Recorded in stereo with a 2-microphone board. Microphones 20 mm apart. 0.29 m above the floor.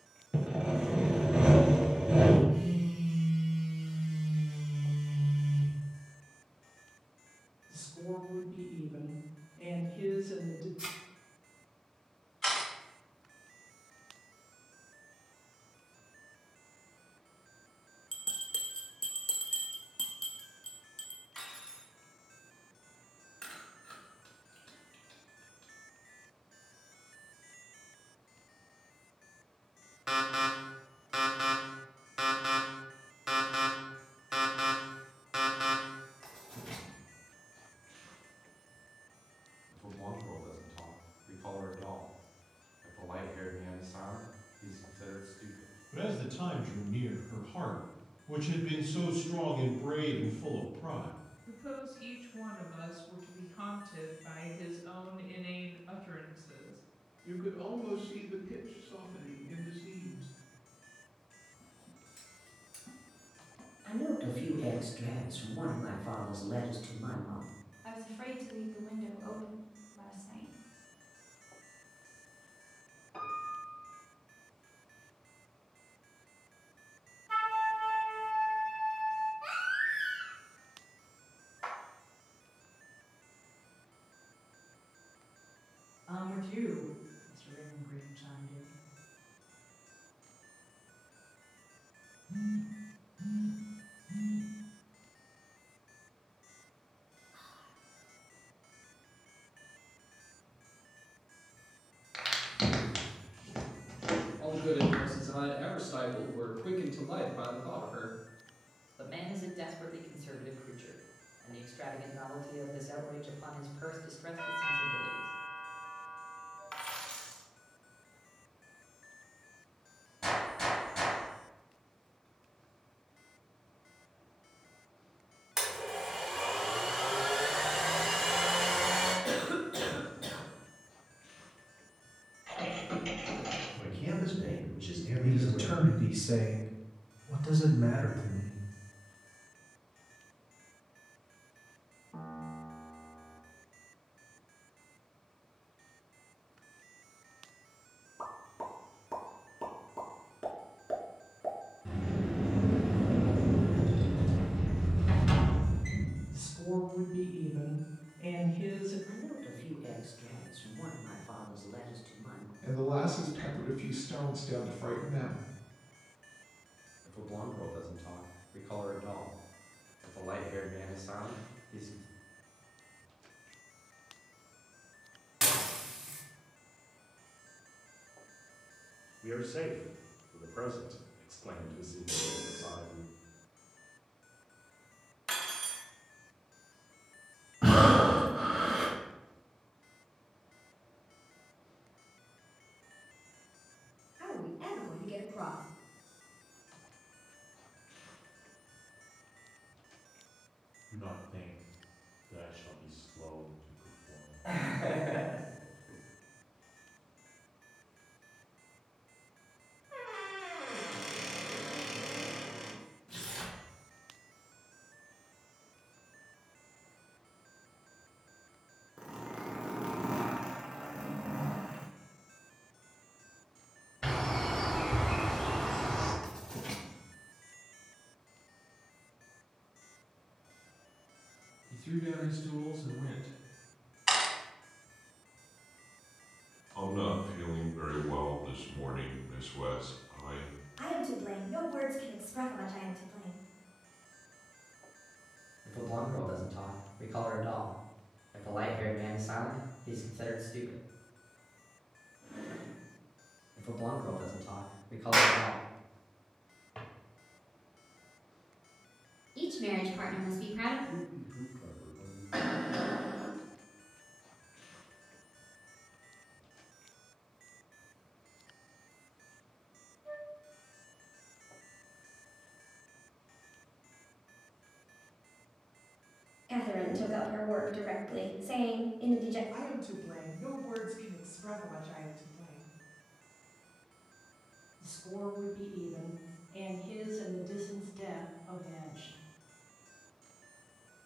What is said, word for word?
The score would be even, and his and the time drew near, her heart, which had been so strong and brave and full of pride. Suppose each one of us were to be haunted by his own inane utterances. You could almost see the pitch softening in the seams. I note a few extracts from one of my father's letters to my mom. I was afraid to leave the window open last night. I'm with you, Mister Raymond Green chimed in. All the good impulses I had ever stifled were quickened to life by the thought of her. But man is a desperately conservative creature, and the extravagant novelty of this outrage upon his purse distressed his sensibilities. Eternity saying, what does it matter to me? The score would be even, and his... I note a few extracts from one of my father's letters to mine. And the lasses peppered a few stones down to frighten them. If a blonde girl doesn't talk, we call her a doll. If a light-haired man is silent, he's... We are safe, for the present, exclaimed Miss Izzy beside me. How are we ever going to get across? Do not think that I shall be slow to perform. Threw down his tools and went. I'm not feeling very well this morning, Miss West. I... I am to blame. No words can express how much I am to blame. If a blonde girl doesn't talk, we call her a doll. If a light-haired man is silent, he's considered stupid. If a blonde girl doesn't talk, we call her a doll. Each marriage partner must be proud of them. Catherine took up her work directly, saying in a dejected, I am to blame. No words can express how much I am to blame. The score would be even, and his and the distance death avenged.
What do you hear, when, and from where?
0.3 s sawing: 55° right (ahead or behind), 0.7 m
2.5 s a phone buzzing: 25° right (ahead or behind), 1.0 m
7.7 s a woman speaking: 5° left (ahead or behind), 1.2 m
10.8 s a thud: 35° right (ahead or behind), 1.5 m
12.4 s a camera shutter: 15° left (ahead or behind), 1.2 m
18.1 s a bell: 25° left (ahead or behind), 0.6 m
21.4 s cutlery clinking: 25° left (ahead or behind), 1.6 m
23.4 s chewing: 45° left (ahead or behind), 1.2 m
30.1 s an alarm: 20° right (ahead or behind), 0.6 m
36.2 s writing: 30° left (ahead or behind), 1.0 m
39.7 s a man speaking: 25° right (ahead or behind), 1.5 m
45.9 s a man speaking: 40° left (ahead or behind), 1.2 m
51.5 s a woman speaking: 35° right (ahead or behind), 1.2 m
57.2 s a man speaking: 5° left (ahead or behind), 1.6 m
61.6 s scissors: 5° right (ahead or behind), 1.9 m
63.8 s a woman speaking: 15° left (ahead or behind), 1.1 m
67.8 s a woman speaking: 35° left (ahead or behind), 1.2 m
73.1 s a piano: 65° left (ahead or behind), 1.0 m
77.3 s a flute: 10° right (ahead or behind), 1.3 m
79.4 s a baby crying: 30° right (ahead or behind), 1.5 m
81.6 s a clap: 20° left (ahead or behind), 1.4 m
86.1 s a woman speaking: 10° left (ahead or behind), 1.9 m
92.3 s a phone buzzing: 25° right (ahead or behind), 1.2 m
97.3 s whispering: 5° right (ahead or behind), 1.1 m
102.1 s a crack: 10° right (ahead or behind), 0.6 m
104.4 s a man speaking: centre (ahead or behind), 1.4 m
109.0 s a man speaking: 20° right (ahead or behind), 1.0 m
114.4 s a doorbell: 20° left (ahead or behind), 1.5 m
116.7 s a dropped coin: 70° left (ahead or behind), 0.6 m
120.2 s a gunshot: 20° left (ahead or behind), 1.9 m
125.6 s a blender: 20° right (ahead or behind), 1.9 m
129.2 s a cough: 15° left (ahead or behind), 1.4 m
132.5 s typing on a keyboard: 5° right (ahead or behind), 1.6 m
133.8 s a man speaking: 10° left (ahead or behind), 1.8 m
135.2 s a man speaking: 15° left (ahead or behind), 1.0 m
142.1 s a piano: 35° left (ahead or behind), 0.8 m
148.2 s a pop: 45° left (ahead or behind), 0.7 m
151.8 s a sliding door: 20° right (ahead or behind), 1.2 m
156.3 s a woman speaking: 30° left (ahead or behind), 1.5 m
159.1 s a woman speaking: 20° left (ahead or behind), 1.2 m
162.6 s a woman speaking: 5° right (ahead or behind), 1.9 m
167.0 s a man speaking: 10° left (ahead or behind), 0.9 m
175.4 s dishes clattering: 10° right (ahead or behind), 0.7 m
179.2 s a man speaking: 20° right (ahead or behind), 1.0 m
182.1 s a chime: 10° right (ahead or behind), 1.6 m
185.3 s cutlery clinking: 20° left (ahead or behind), 0.7 m
187.6 s breathing: 10° right (ahead or behind), 1.5 m
194.2 s a woman speaking: 20° right (ahead or behind), 1.2 m
200.9 s a man speaking: 20° left (ahead or behind), 1.5 m
204.4 s laughter: 30° left (ahead or behind), 1.3 m
209.9 s a squeak: 10° right (ahead or behind), 0.6 m
213.1 s tearing paper: 30° left (ahead or behind), 1.5 m
219.0 s a zipper: 55° right (ahead or behind), 0.7 m
224.0 s a bird: 30° left (ahead or behind), 1.1 m
226.2 s writing: 40° left (ahead or behind), 0.9 m
231.7 s a man speaking: centre (ahead or behind), 1.9 m
234.1 s a camera shutter: 15° right (ahead or behind), 0.6 m
236.8 s a man speaking: 10° left (ahead or behind), 1.6 m
240.8 s a woman speaking: 15° right (ahead or behind), 1.6 m
245.7 s a man speaking: 25° right (ahead or behind), 1.2 m
252.2 s a drawer: 20° left (ahead or behind), 0.9 m
253.6 s a man speaking: 5° left (ahead or behind), 1.1 m
255.1 s a clap: 5° left (ahead or behind), 1.7 m
256.8 s a drawer: 45° left (ahead or behind), 1.4 m
259.4 s a woman speaking: 15° right (ahead or behind), 1.4 m
260.9 s a man speaking: centre (ahead or behind), 0.9 m
262.3 s a cough: 20° right (ahead or behind), 1.8 m
270.1 s a flute: 45° right (ahead or behind), 0.6 m
276.5 s a woman speaking: 5° right (ahead or behind), 0.9 m
279.5 s a woman speaking: 20° left (ahead or behind), 1.2 m
284.8 s a woman speaking: 30° left (ahead or behind), 1.6 m